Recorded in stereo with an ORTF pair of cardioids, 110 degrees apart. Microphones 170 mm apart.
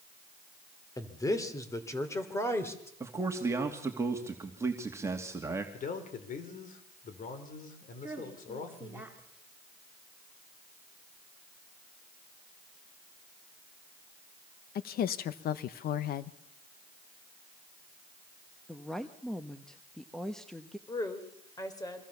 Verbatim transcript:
And this is the Church of Christ. Of course, the obstacles to complete success that I... The delicate vases, the bronzes, and the silks are often... See that. I kissed her fluffy forehead. The right moment, the oyster... Ruth, I said,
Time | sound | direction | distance
1.0 | a man speaking | 20° left | 3 m
3.0 | a man speaking | 15° right | 2.5 m
5.7 | a man speaking | 50° left | 4.5 m
8.0 | a woman speaking | 10° right | 3.5 m
14.8 | a woman speaking | 65° left | 1.3 m
18.7 | a woman speaking | 5° left | 1.2 m
20.9 | a woman speaking | 20° left | 5 m